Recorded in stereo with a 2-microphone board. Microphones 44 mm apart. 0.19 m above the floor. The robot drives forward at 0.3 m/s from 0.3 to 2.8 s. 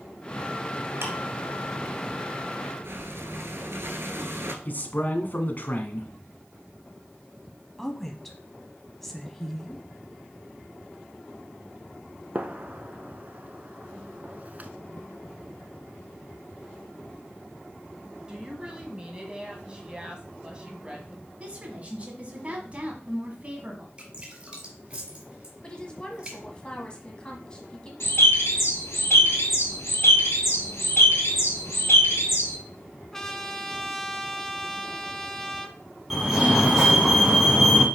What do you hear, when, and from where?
1.0 s ticking: 70° right (ahead or behind), 2.0 m
2.8 s breathing: 65° right (ahead or behind), 1.1 m
4.7 s a man speaking: 45° left (ahead or behind), 1.3 m
7.8 s a woman speaking: 5° left (ahead or behind), 1.0 m
12.3 s a gunshot: 40° right (ahead or behind), 0.7 m
18.3 s a woman speaking: 20° right (ahead or behind), 1.3 m
21.4 s a woman speaking: 30° right (ahead or behind), 1.6 m
24.0 s dripping: 25° right (ahead or behind), 3 m
25.6 s a woman speaking: 20° left (ahead or behind), 1.5 m
28.0 s a bird: 75° left (ahead or behind), 2.5 m
33.1 s a trumpet: 10° left (ahead or behind), 0.8 m
36.1 s a fire alarm: 10° right (ahead or behind), 2.5 m